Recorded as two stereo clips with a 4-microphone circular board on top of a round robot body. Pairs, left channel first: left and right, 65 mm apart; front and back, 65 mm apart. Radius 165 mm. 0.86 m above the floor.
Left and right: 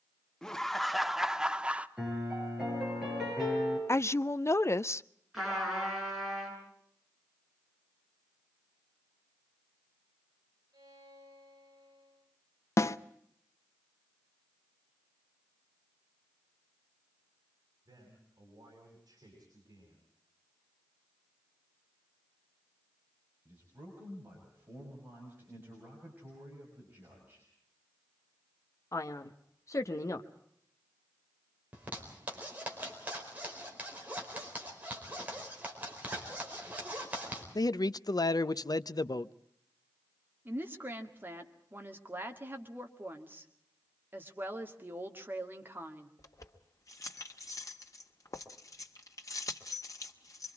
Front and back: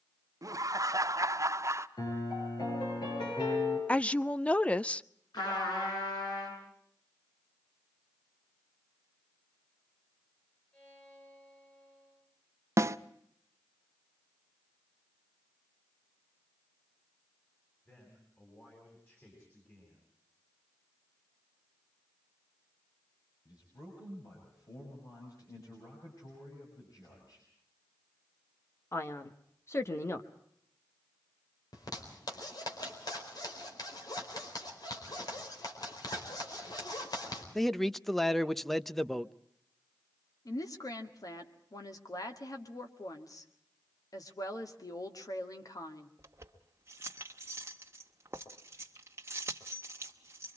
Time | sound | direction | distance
0.4 | laughter | 170° left | 1.6 m
2.0 | a piano | 5° right | 9 m
3.9 | a woman speaking | 65° left | 0.7 m
5.3 | a trumpet | 5° right | 9 m
10.7 | a violin | 60° right | 7 m
12.8 | a snare drum | 135° left | 0.7 m
17.9 | a man speaking | 60° right | 6.5 m
23.4 | a man speaking | 30° right | 6.5 m
28.9 | a man speaking | 50° left | 1.1 m
31.7 | a zipper | 20° right | 4.5 m
37.5 | a man speaking | 85° left | 0.8 m
40.5 | a woman speaking | 30° right | 2 m
46.2 | keys jangling | 130° left | 1.6 m